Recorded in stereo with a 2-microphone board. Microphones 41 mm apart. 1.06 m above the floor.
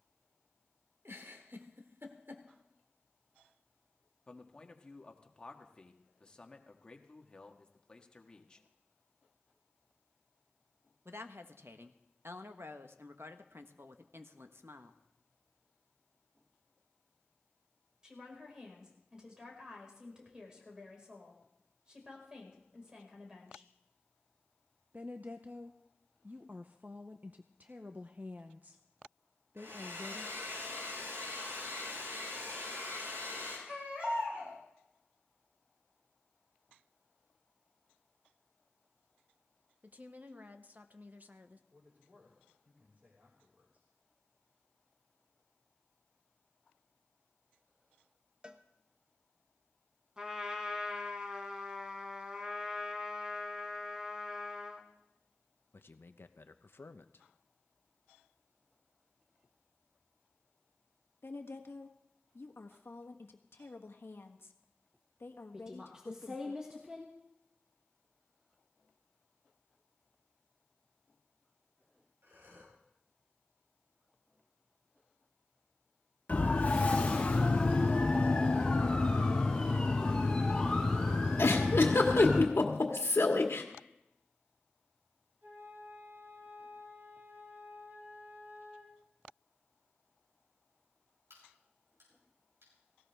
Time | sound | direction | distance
1.1 | a giggle | 65° right (ahead or behind) | 1.4 m
4.3 | a man speaking | 20° left (ahead or behind) | 1.4 m
11.1 | a woman speaking | 75° right (ahead or behind) | 1.1 m
18.0 | a woman speaking | 20° right (ahead or behind) | 4.5 m
24.9 | a woman speaking | 40° right (ahead or behind) | 0.7 m
29.6 | a hair dryer | 75° right (ahead or behind) | 7.5 m
33.7 | a baby crying | 30° right (ahead or behind) | 8 m
39.8 | a woman speaking | 40° right (ahead or behind) | 0.9 m
41.7 | a man speaking | 45° right (ahead or behind) | 5 m
48.4 | a cowbell | 20° right (ahead or behind) | 0.8 m
50.2 | a trumpet | 15° right (ahead or behind) | 1.9 m
55.7 | a man speaking | 60° left (ahead or behind) | 0.8 m
61.2 | a woman speaking | 65° left (ahead or behind) | 1.4 m
65.5 | a woman speaking | 15° right (ahead or behind) | 1.6 m
72.2 | breathing | 80° right | 5 m
76.3 | a siren | 35° left (ahead or behind) | 3 m
81.4 | a giggle | 80° left | 1.8 m
85.4 | a flute | 85° right | 6.5 m
91.3 | a crack | 80° right | 7.5 m